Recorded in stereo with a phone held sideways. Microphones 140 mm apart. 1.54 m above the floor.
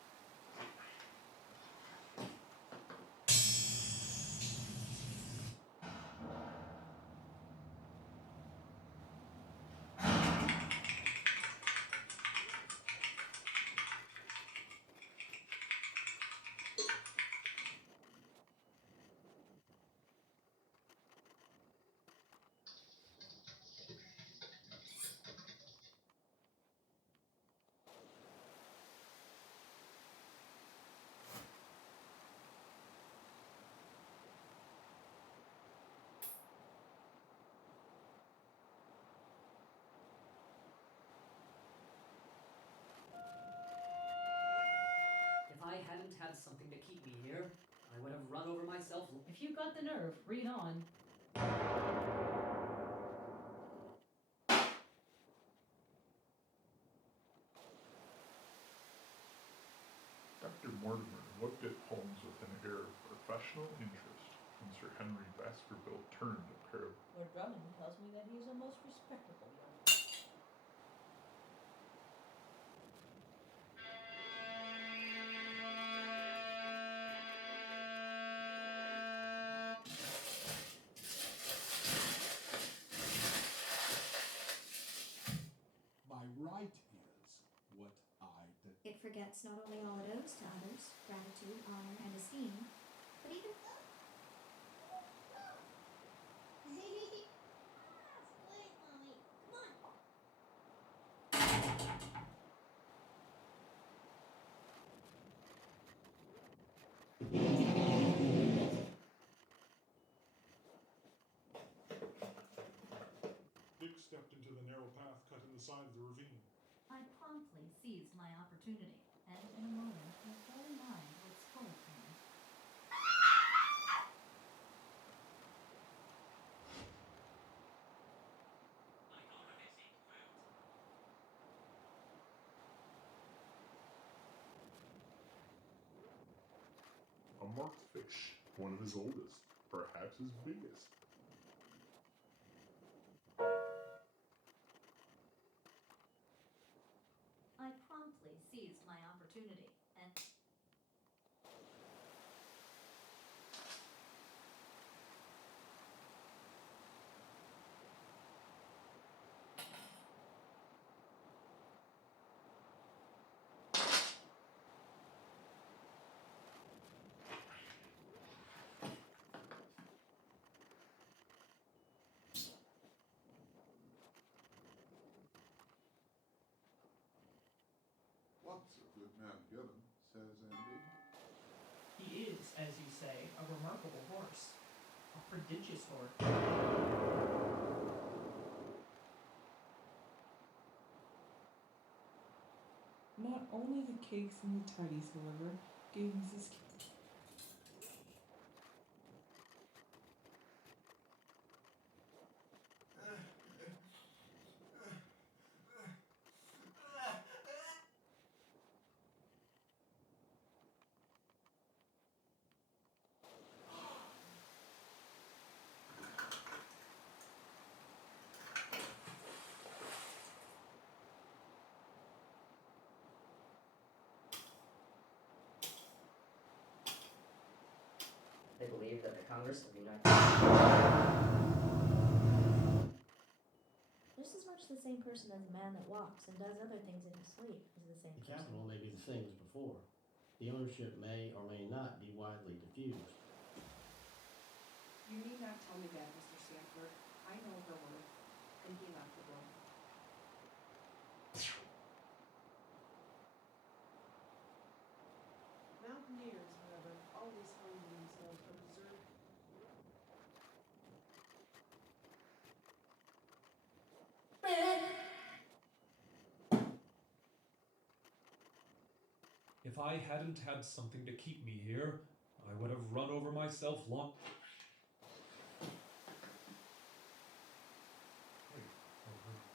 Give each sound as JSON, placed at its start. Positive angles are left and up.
{"t": 0.5, "sound": "a squeak", "side_deg": 25, "distance_m": 0.7}
{"t": 3.3, "sound": "a chime", "side_deg": 15, "distance_m": 1.7}
{"t": 5.8, "sound": "a door slam", "side_deg": 10, "distance_m": 1.4}
{"t": 10.5, "sound": "typing on a keyboard", "side_deg": 10, "distance_m": 0.6}
{"t": 16.8, "sound": "a cowbell", "side_deg": -5, "distance_m": 0.7}
{"t": 22.7, "sound": "typing on a keyboard", "side_deg": -10, "distance_m": 1.5}
{"t": 24.9, "sound": "cutlery clinking", "side_deg": -50, "distance_m": 1.5}
{"t": 31.2, "sound": "a whoosh", "side_deg": 20, "distance_m": 0.6}
{"t": 36.2, "sound": "a dropped coin", "side_deg": -10, "distance_m": 1.3}
{"t": 43.1, "sound": "a flute", "side_deg": -60, "distance_m": 0.6}
{"t": 45.5, "sound": "a man speaking", "side_deg": 15, "distance_m": 0.9}
{"t": 49.3, "sound": "a woman speaking", "side_deg": 10, "distance_m": 1.3}
{"t": 51.4, "sound": "an explosion", "side_deg": -10, "distance_m": 0.7}
{"t": 54.5, "sound": "a clap", "side_deg": 30, "distance_m": 1.5}
{"t": 60.4, "sound": "a man speaking", "side_deg": 10, "distance_m": 0.6}
{"t": 67.1, "sound": "a woman speaking", "side_deg": 40, "distance_m": 0.7}
{"t": 69.9, "sound": "breaking glass", "side_deg": 30, "distance_m": 0.8}
{"t": 73.8, "sound": "a violin", "side_deg": -15, "distance_m": 1.3}
{"t": 79.8, "sound": "crumpling", "side_deg": 0, "distance_m": 0.9}
{"t": 86.0, "sound": "a man speaking", "side_deg": -40, "distance_m": 0.7}
{"t": 88.8, "sound": "a woman speaking", "side_deg": 65, "distance_m": 0.6}
{"t": 93.6, "sound": "a child speaking", "side_deg": -40, "distance_m": 0.6}
{"t": 99.8, "sound": "a pop", "side_deg": 30, "distance_m": 1.3}
{"t": 101.3, "sound": "a door slam", "side_deg": 30, "distance_m": 1.2}
{"t": 107.2, "sound": "tape being pulled", "side_deg": 55, "distance_m": 0.7}
{"t": 111.5, "sound": "running footsteps", "side_deg": 5, "distance_m": 1.9}
{"t": 113.8, "sound": "a man speaking", "side_deg": -55, "distance_m": 0.6}
{"t": 116.9, "sound": "a woman speaking", "side_deg": 10, "distance_m": 1.5}
{"t": 122.9, "sound": "a scream", "side_deg": 15, "distance_m": 1.4}
{"t": 126.6, "sound": "a whoosh", "side_deg": 10, "distance_m": 1.5}
{"t": 129.1, "sound": "whispering", "side_deg": 10, "distance_m": 1.4}
{"t": 137.4, "sound": "a man speaking", "side_deg": -30, "distance_m": 0.6}
{"t": 143.4, "sound": "a piano", "side_deg": -30, "distance_m": 1.2}
{"t": 147.6, "sound": "a woman speaking", "side_deg": -5, "distance_m": 1.0}
{"t": 150.2, "sound": "a finger snap", "side_deg": 10, "distance_m": 0.5}
{"t": 153.5, "sound": "crushing", "side_deg": 5, "distance_m": 1.4}
{"t": 159.6, "sound": "cutlery clinking", "side_deg": -10, "distance_m": 0.7}
{"t": 163.7, "sound": "crushing", "side_deg": 25, "distance_m": 1.0}
{"t": 167.2, "sound": "a squeak", "side_deg": 10, "distance_m": 0.5}
{"t": 172.3, "sound": "a clunk", "side_deg": 35, "distance_m": 1.6}
{"t": 178.4, "sound": "a man speaking", "side_deg": -15, "distance_m": 0.9}
{"t": 180.5, "sound": "a clunk", "side_deg": -60, "distance_m": 1.2}
{"t": 182.0, "sound": "a woman speaking", "side_deg": 65, "distance_m": 1.5}
{"t": 186.2, "sound": "an explosion", "side_deg": 20, "distance_m": 1.7}
{"t": 193.2, "sound": "a woman speaking", "side_deg": -45, "distance_m": 0.5}
{"t": 196.7, "sound": "a dropped coin", "side_deg": 45, "distance_m": 1.9}
{"t": 202.9, "sound": "crying", "side_deg": -25, "distance_m": 1.2}
{"t": 213.7, "sound": "a gasp", "side_deg": 30, "distance_m": 0.7}
{"t": 215.9, "sound": "crumpling", "side_deg": -20, "distance_m": 1.0}
{"t": 218.8, "sound": "a splash", "side_deg": -15, "distance_m": 0.7}
{"t": 224.3, "sound": "a pop", "side_deg": -60, "distance_m": 0.5}
{"t": 228.6, "sound": "a man speaking", "side_deg": 65, "distance_m": 1.3}
{"t": 230.1, "sound": "a door slam", "side_deg": -20, "distance_m": 0.6}
{"t": 234.2, "sound": "a woman speaking", "side_deg": -35, "distance_m": 0.5}
{"t": 238.2, "sound": "a man speaking", "side_deg": 35, "distance_m": 0.7}
{"t": 243.5, "sound": "a pop", "side_deg": -20, "distance_m": 1.3}
{"t": 245.1, "sound": "a woman speaking", "side_deg": 25, "distance_m": 1.1}
{"t": 251.3, "sound": "a gunshot", "side_deg": -15, "distance_m": 1.5}
{"t": 255.8, "sound": "a woman speaking", "side_deg": 5, "distance_m": 1.2}
{"t": 264.4, "sound": "singing", "side_deg": 40, "distance_m": 1.8}
{"t": 266.5, "sound": "a thud", "side_deg": 30, "distance_m": 2.0}
{"t": 269.6, "sound": "a man speaking", "side_deg": -65, "distance_m": 0.6}
{"t": 274.1, "sound": "a squeak", "side_deg": 35, "distance_m": 0.6}
{"t": 278.5, "sound": "a man speaking", "side_deg": 40, "distance_m": 1.0}